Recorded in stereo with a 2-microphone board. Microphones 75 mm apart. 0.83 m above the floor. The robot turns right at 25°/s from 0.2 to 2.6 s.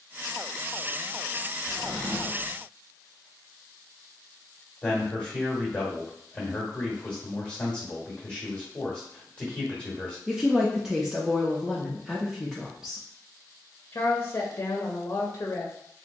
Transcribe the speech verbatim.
Then her fear redoubled, and her grief was the more sensible because she was forced to keep it to herself. If you like the taste of oil of lemon, add a few drops. Charles sat down on a log to rest.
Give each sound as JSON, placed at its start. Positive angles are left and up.
{"t": 1.7, "sound": "a drawer", "side_deg": -70, "distance_m": 1.8}
{"t": 4.8, "sound": "a man speaking", "side_deg": 15, "distance_m": 1.1}
{"t": 10.3, "sound": "a woman speaking", "side_deg": -5, "distance_m": 0.6}
{"t": 13.9, "sound": "a woman speaking", "side_deg": 30, "distance_m": 0.6}